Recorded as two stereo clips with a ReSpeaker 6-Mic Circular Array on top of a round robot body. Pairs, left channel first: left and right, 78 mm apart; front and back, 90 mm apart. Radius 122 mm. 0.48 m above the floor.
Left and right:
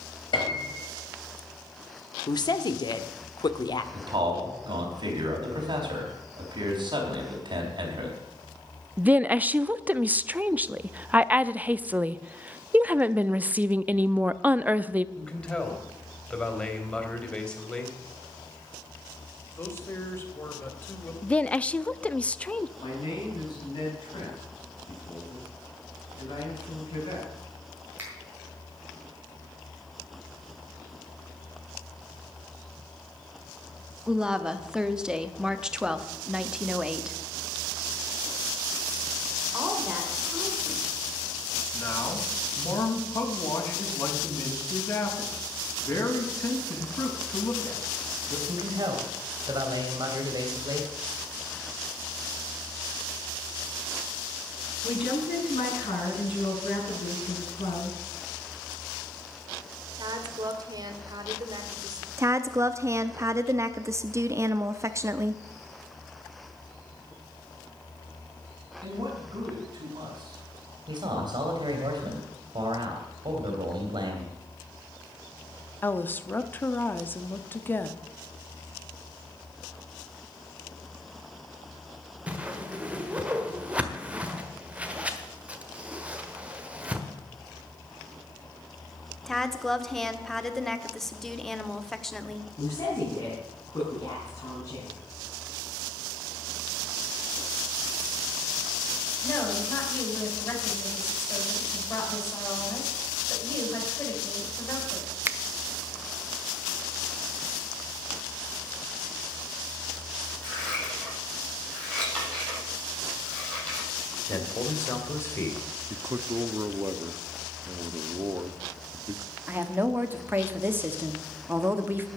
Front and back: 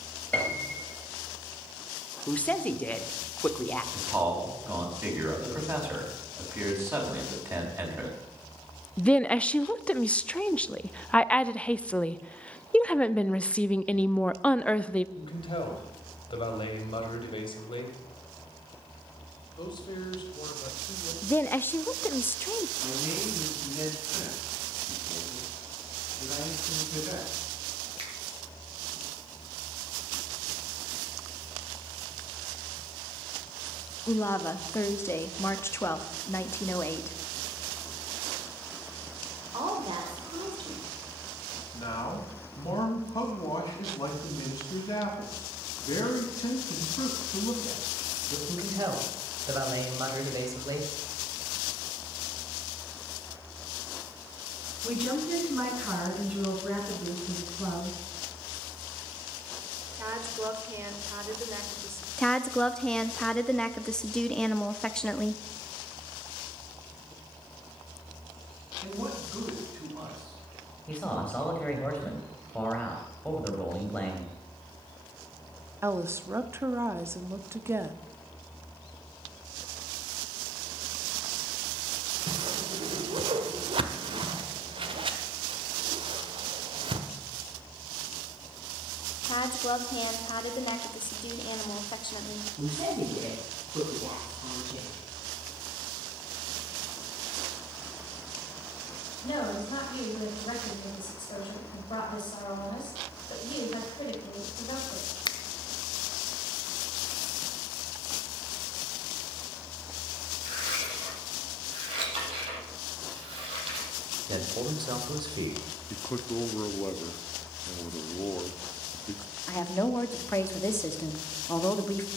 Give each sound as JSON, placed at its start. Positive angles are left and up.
{"t": 0.3, "sound": "a piano", "azimuth_deg": 75, "distance_m": 6.0}
{"t": 2.3, "sound": "a woman speaking", "azimuth_deg": 75, "distance_m": 1.4}
{"t": 3.9, "sound": "a man speaking", "azimuth_deg": -120, "distance_m": 4.5}
{"t": 9.0, "sound": "a woman speaking", "azimuth_deg": -55, "distance_m": 0.7}
{"t": 15.2, "sound": "a man speaking", "azimuth_deg": 15, "distance_m": 3.5}
{"t": 19.6, "sound": "a man speaking", "azimuth_deg": 30, "distance_m": 3.5}
{"t": 21.2, "sound": "a woman speaking", "azimuth_deg": 35, "distance_m": 0.7}
{"t": 22.8, "sound": "a man speaking", "azimuth_deg": 115, "distance_m": 6.5}
{"t": 28.0, "sound": "a finger snap", "azimuth_deg": -155, "distance_m": 5.0}
{"t": 34.1, "sound": "a woman speaking", "azimuth_deg": -20, "distance_m": 1.3}
{"t": 39.5, "sound": "a woman speaking", "azimuth_deg": -165, "distance_m": 2.5}
{"t": 41.7, "sound": "a man speaking", "azimuth_deg": 50, "distance_m": 5.0}
{"t": 48.5, "sound": "a man speaking", "azimuth_deg": -130, "distance_m": 3.0}
{"t": 54.8, "sound": "a woman speaking", "azimuth_deg": 100, "distance_m": 9.0}
{"t": 60.0, "sound": "a woman speaking", "azimuth_deg": -120, "distance_m": 2.5}
{"t": 62.2, "sound": "a woman speaking", "azimuth_deg": -75, "distance_m": 0.9}
{"t": 68.8, "sound": "a man speaking", "azimuth_deg": -130, "distance_m": 5.5}
{"t": 70.9, "sound": "a man speaking", "azimuth_deg": -80, "distance_m": 2.5}
{"t": 75.8, "sound": "a woman speaking", "azimuth_deg": 140, "distance_m": 1.1}
{"t": 82.3, "sound": "a whoosh", "azimuth_deg": -165, "distance_m": 1.5}
{"t": 89.3, "sound": "a woman speaking", "azimuth_deg": 5, "distance_m": 1.7}
{"t": 92.6, "sound": "a woman speaking", "azimuth_deg": 145, "distance_m": 4.5}
{"t": 99.2, "sound": "a woman speaking", "azimuth_deg": 30, "distance_m": 4.5}
{"t": 105.2, "sound": "a finger snap", "azimuth_deg": -30, "distance_m": 0.8}
{"t": 110.4, "sound": "scissors", "azimuth_deg": 165, "distance_m": 8.5}
{"t": 114.3, "sound": "a man speaking", "azimuth_deg": 145, "distance_m": 2.5}
{"t": 115.9, "sound": "a man speaking", "azimuth_deg": -55, "distance_m": 1.2}
{"t": 119.5, "sound": "a woman speaking", "azimuth_deg": -40, "distance_m": 1.4}